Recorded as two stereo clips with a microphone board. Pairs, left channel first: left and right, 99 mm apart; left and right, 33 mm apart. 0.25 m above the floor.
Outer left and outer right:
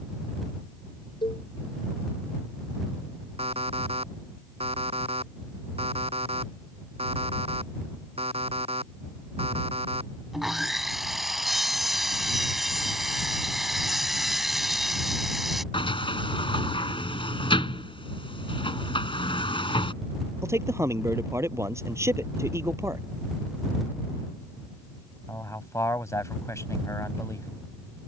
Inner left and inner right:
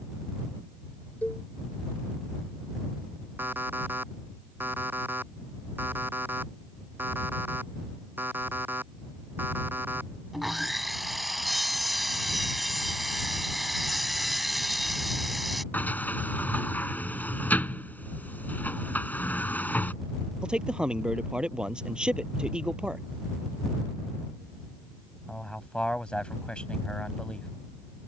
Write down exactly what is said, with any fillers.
I'll take the Hummingbird apart at once and ship it to Eagle Park. Oh, how far was I from questioning her unbelief?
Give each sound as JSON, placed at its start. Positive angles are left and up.
{"t": 1.2, "sound": "a cowbell", "side_deg": 50}
{"t": 3.4, "sound": "an alarm clock", "side_deg": -85}
{"t": 10.3, "sound": "sawing", "side_deg": 0}
{"t": 15.7, "sound": "a sliding door", "side_deg": 60}
{"t": 20.4, "sound": "a man speaking", "side_deg": -30}
{"t": 25.3, "sound": "a man speaking", "side_deg": 30}